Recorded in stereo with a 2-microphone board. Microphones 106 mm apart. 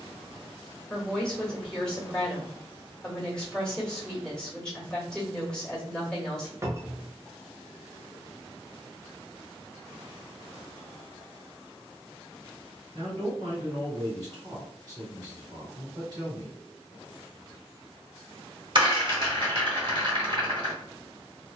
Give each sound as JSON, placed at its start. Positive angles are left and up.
{"t": 0.9, "sound": "a woman speaking", "side_deg": 5, "distance_m": 1.5}
{"t": 6.6, "sound": "a cupboard door", "side_deg": -25, "distance_m": 0.6}
{"t": 12.9, "sound": "a man speaking", "side_deg": -35, "distance_m": 1.9}
{"t": 18.8, "sound": "a rattle", "side_deg": -50, "distance_m": 1.4}